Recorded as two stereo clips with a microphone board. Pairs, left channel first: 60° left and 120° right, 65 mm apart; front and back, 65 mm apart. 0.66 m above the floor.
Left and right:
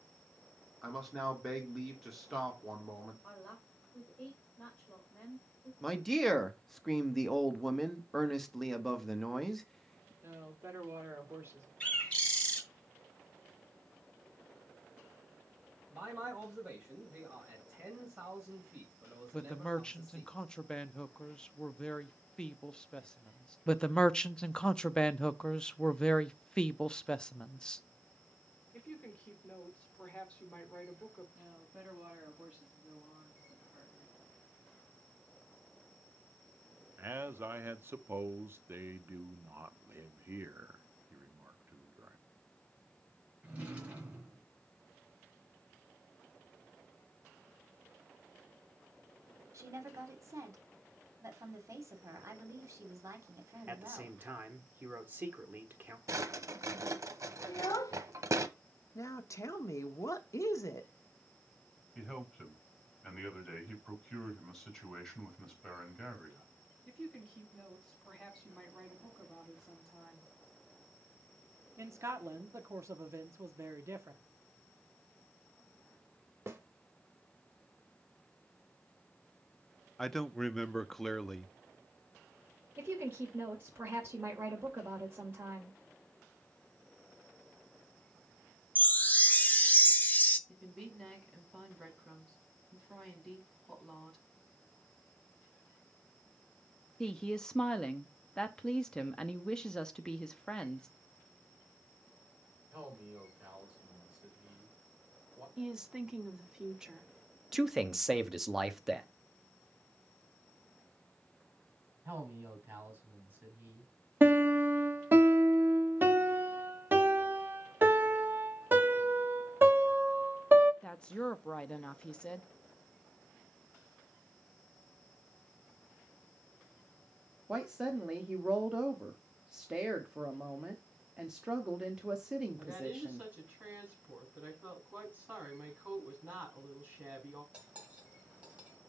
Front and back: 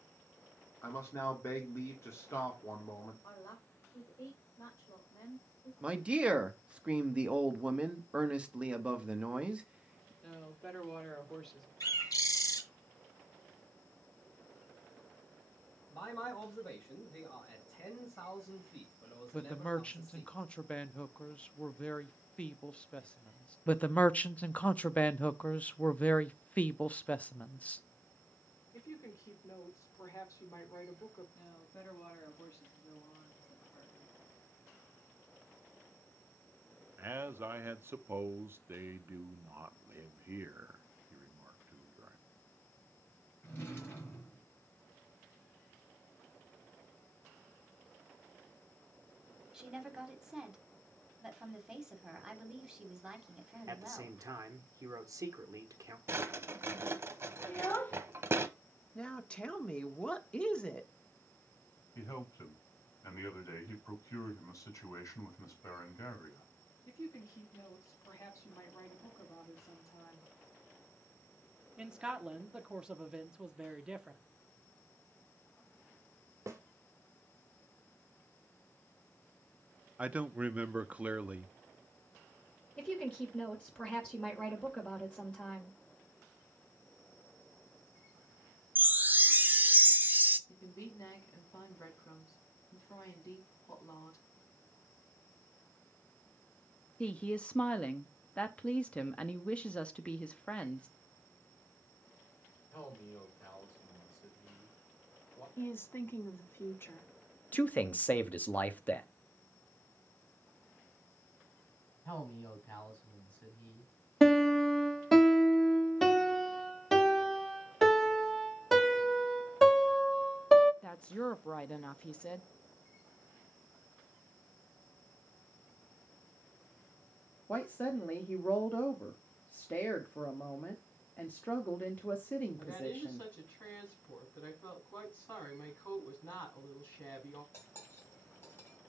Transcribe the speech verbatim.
I must now beg leave to stop one moment. My dear, screamed the old woman, earnestly above the noise. No, better water our horses. By my observation, they are at ten thousand feet below the But the merchants and contraband hookers were very feeble specimens. But the merchants and contraband hookers were very feeble specimens. If you can keep notes, perhaps you might write a book of... No, better water our horses and go on, said Hartley. As I had supposed, they do not live here, he remarked to the driver. She never got it sent, but from the face of her, I believe she was liking it fairly well. At the same time, he wrote secretly to Count... Hello? Now tell me, what is it? He helped him, and the other day he procured him a situation with Miss Berengaria. If you can keep notes, perhaps you might write a book about it sometime. In Scotland, the course of events was very different. I don't remember clearly. If you can keep notes, perhaps you might write a book about it sometime. You can beat an egg and find breadcrumbs, and fry in deep, hot lard. See, he is smiling. That pleased him, and he wishes us to be his friends. Tell me, O talisman, said he. What? He is thinking of the future. Two things saved his life then. Tell me, O talisman, said he. That's Europe right enough, he said. Quite suddenly he rolled over, stared for a moment, and struggled into a sitting I position. I got into such a transport that I felt quite sorry my coat was not a little shabby.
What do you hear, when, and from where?
0.8 s a man speaking: 30° right, 2 m
3.2 s a woman speaking: 20° right, 3 m
5.8 s a man speaking: 135° left, 0.9 m
10.2 s a woman speaking: 80° right, 2 m
11.8 s a bird: 10° right, 2 m
15.9 s a man speaking: 50° right, 3.5 m
19.3 s a man speaking: 20° left, 0.7 m
23.7 s a man speaking: 10° left, 0.5 m
28.7 s a woman speaking: 5° right, 2 m
31.4 s a woman speaking: 45° right, 4.5 m
37.0 s a man speaking: 150° right, 0.7 m
43.4 s a drawer: 55° right, 2.5 m
49.5 s a woman speaking: 100° right, 2 m
53.7 s a man speaking: 170° right, 1.3 m
56.1 s a drawer: 140° right, 0.9 m
57.5 s a child speaking: 55° left, 0.5 m
59.0 s a woman speaking: 70° left, 1.0 m
62.0 s a man speaking: 25° right, 4 m
66.8 s a woman speaking: 30° right, 5 m
71.8 s a man speaking: 105° right, 1.2 m
76.5 s a snare drum: 155° right, 1.8 m
80.0 s a man speaking: 140° left, 0.6 m
82.8 s a woman speaking: 65° right, 2.5 m
88.8 s a chime: 125° left, 0.6 m
90.5 s a woman speaking: 30° right, 4.5 m
97.0 s a woman speaking: 10° left, 0.8 m
102.7 s a man speaking: 50° right, 3 m
105.6 s a woman speaking: 40° right, 1.1 m
107.5 s a man speaking: 35° right, 0.8 m
112.0 s a man speaking: 60° right, 4.5 m
114.2 s a piano: 80° right, 0.7 m
120.8 s a woman speaking: 30° left, 0.5 m
127.5 s a woman speaking: 45° right, 0.9 m
132.6 s a woman speaking: 55° right, 5 m
137.5 s cutlery clinking: 50° right, 2 m